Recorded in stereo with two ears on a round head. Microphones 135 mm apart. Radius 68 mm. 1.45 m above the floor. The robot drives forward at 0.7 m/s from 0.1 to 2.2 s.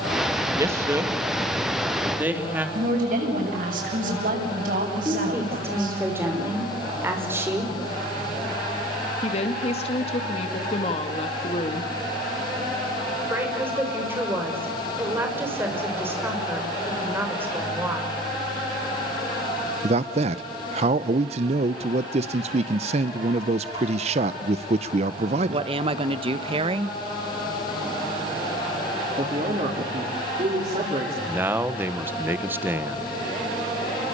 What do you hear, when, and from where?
0.6 s a man speaking: 20° right (ahead or behind), 1.8 m; by 2.6 s 10° right (ahead or behind), 3 m
2.8 s a woman speaking: 60° right (ahead or behind), 8 m
5.0 s a woman speaking: 15° right (ahead or behind), 5.5 m
9.2 s a woman speaking: 45° left (ahead or behind), 2.5 m
13.3 s a woman speaking: 15° right (ahead or behind), 6 m
19.8 s a man speaking: 45° right (ahead or behind), 0.7 m
25.5 s a woman speaking: 35° right (ahead or behind), 1.2 m
29.2 s a man speaking: 40° right (ahead or behind), 5 m
31.3 s a man speaking: 15° right (ahead or behind), 1.3 m